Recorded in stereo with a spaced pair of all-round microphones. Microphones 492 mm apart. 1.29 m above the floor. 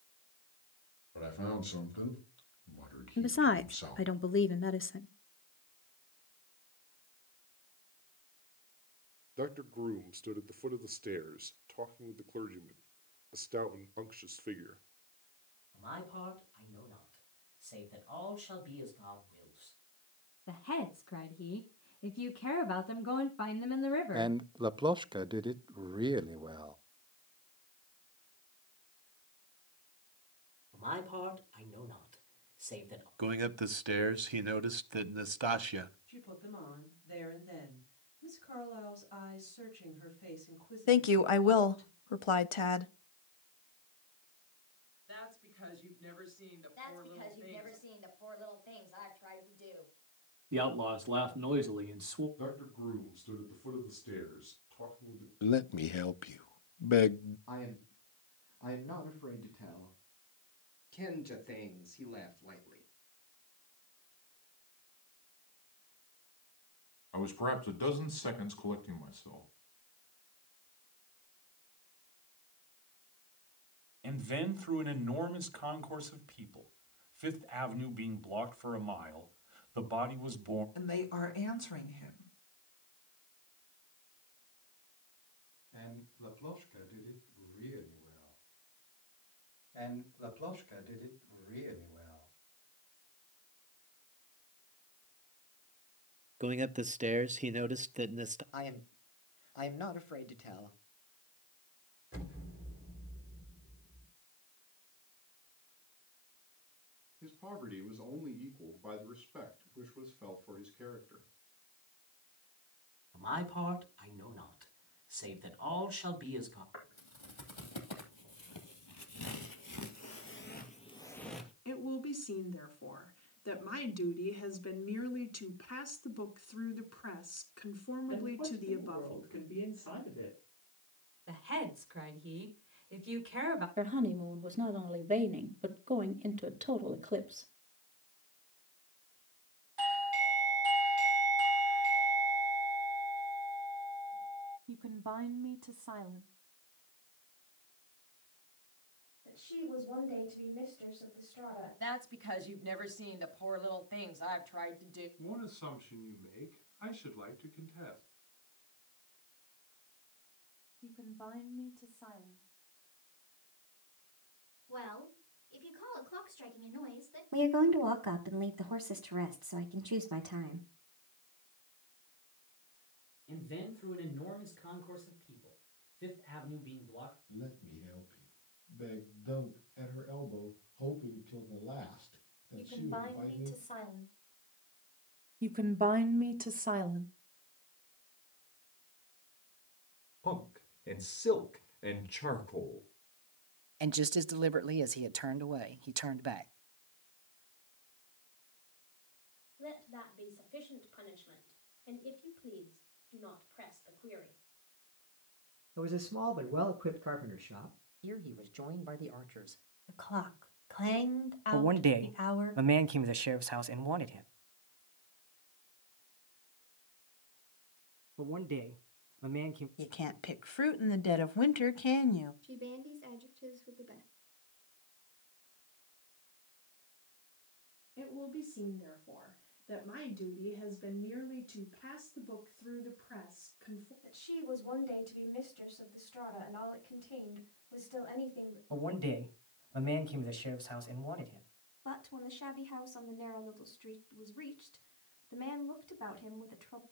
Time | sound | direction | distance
1.1 | a man speaking | 65° left (ahead or behind) | 5 m
3.2 | a woman speaking | 25° left (ahead or behind) | 0.6 m
9.4 | a man speaking | 20° right (ahead or behind) | 0.9 m
15.7 | a man speaking | 80° left | 5.5 m
20.5 | a woman speaking | 30° left (ahead or behind) | 1.1 m
24.1 | a man speaking | 10° right (ahead or behind) | 0.5 m
30.7 | a man speaking | 15° right (ahead or behind) | 4.5 m
33.2 | a man speaking | 60° right (ahead or behind) | 0.9 m
36.1 | a woman speaking | 55° left (ahead or behind) | 7 m
40.9 | a woman speaking | 75° left (ahead or behind) | 0.7 m
45.1 | a woman speaking | 25° right (ahead or behind) | 5.5 m
46.8 | a woman speaking | 65° left (ahead or behind) | 2.5 m
50.5 | a man speaking | 35° right (ahead or behind) | 1.4 m
52.4 | a man speaking | 45° left (ahead or behind) | 7.5 m
55.4 | a man speaking | 70° left (ahead or behind) | 0.6 m
57.5 | a man speaking | 45° left (ahead or behind) | 2.5 m
60.9 | a man speaking | 20° left (ahead or behind) | 4.5 m
67.1 | a man speaking | 50° left (ahead or behind) | 1.6 m
74.0 | a man speaking | 80° right | 1.5 m
80.8 | a woman speaking | 75° left (ahead or behind) | 3.5 m
85.7 | a man speaking | 45° left (ahead or behind) | 9.5 m
89.7 | a man speaking | 80° left | 6.5 m
96.4 | a man speaking | 15° right (ahead or behind) | 0.5 m
98.5 | a man speaking | 75° left (ahead or behind) | 1.2 m
102.1 | an explosion | 25° right (ahead or behind) | 3 m
107.2 | a man speaking | centre (ahead or behind) | 4.5 m
113.1 | a man speaking | 25° right (ahead or behind) | 4 m
116.7 | footsteps | 70° left (ahead or behind) | 3.5 m
121.7 | a woman speaking | 30° left (ahead or behind) | 1.9 m
128.1 | a woman speaking | 40° left (ahead or behind) | 8.5 m
131.3 | a woman speaking | 25° right (ahead or behind) | 4 m
133.8 | a woman speaking | 15° right (ahead or behind) | 1.8 m
139.8 | a doorbell | 50° right (ahead or behind) | 0.8 m
144.7 | a woman speaking | 45° right (ahead or behind) | 0.7 m
149.2 | a woman speaking | 70° left (ahead or behind) | 8 m
151.8 | a woman speaking | 35° right (ahead or behind) | 1.9 m
155.2 | a man speaking | 35° left (ahead or behind) | 6.5 m
160.8 | a woman speaking | centre (ahead or behind) | 2.5 m
164.7 | a woman speaking | 50° left (ahead or behind) | 8.5 m
167.3 | a woman speaking | 45° right (ahead or behind) | 1.3 m
173.3 | a man speaking | 25° left (ahead or behind) | 6 m
177.3 | a man speaking | 70° left (ahead or behind) | 9 m
182.6 | a woman speaking | 15° left (ahead or behind) | 6.5 m
185.4 | a woman speaking | 15° right (ahead or behind) | 1.3 m
190.2 | a man speaking | 20° left (ahead or behind) | 1.8 m
193.8 | a man speaking | 60° right (ahead or behind) | 0.6 m
199.6 | a woman speaking | 75° left (ahead or behind) | 2.5 m
205.8 | a man speaking | 30° right (ahead or behind) | 1.4 m
208.0 | a man speaking | 80° right | 1.0 m
209.9 | a woman speaking | 75° left (ahead or behind) | 1.8 m
211.5 | a man speaking | 55° right (ahead or behind) | 0.6 m
218.2 | a man speaking | 40° right (ahead or behind) | 0.7 m
219.8 | a woman speaking | 65° left (ahead or behind) | 0.8 m
222.4 | a woman speaking | 20° right (ahead or behind) | 2 m
228.0 | a woman speaking | 25° left (ahead or behind) | 6.5 m
234.0 | a woman speaking | 75° left (ahead or behind) | 8 m
238.7 | a man speaking | 55° right (ahead or behind) | 2 m
241.8 | a woman speaking | 35° left (ahead or behind) | 3 m